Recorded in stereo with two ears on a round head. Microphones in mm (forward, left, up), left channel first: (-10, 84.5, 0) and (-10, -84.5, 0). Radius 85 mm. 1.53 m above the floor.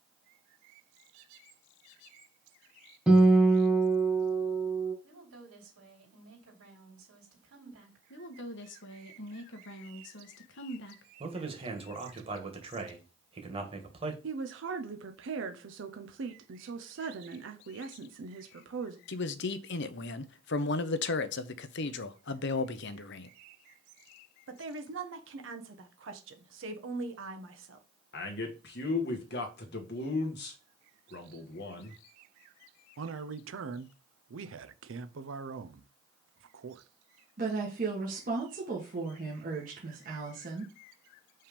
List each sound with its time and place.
3.1 s a guitar: 5° right (ahead or behind), 2.5 m
5.0 s a woman speaking: 80° right, 3 m
8.1 s a woman speaking: 70° left (ahead or behind), 1.2 m
11.2 s a man speaking: 30° right (ahead or behind), 1.7 m
14.2 s a woman speaking: 75° right (ahead or behind), 0.7 m
19.1 s a man speaking: 65° left (ahead or behind), 0.7 m
24.5 s a woman speaking: 80° right, 1.2 m
28.1 s a man speaking: 60° left (ahead or behind), 1.7 m
33.0 s a man speaking: 80° right, 0.7 m
37.4 s a woman speaking: 45° right (ahead or behind), 1.4 m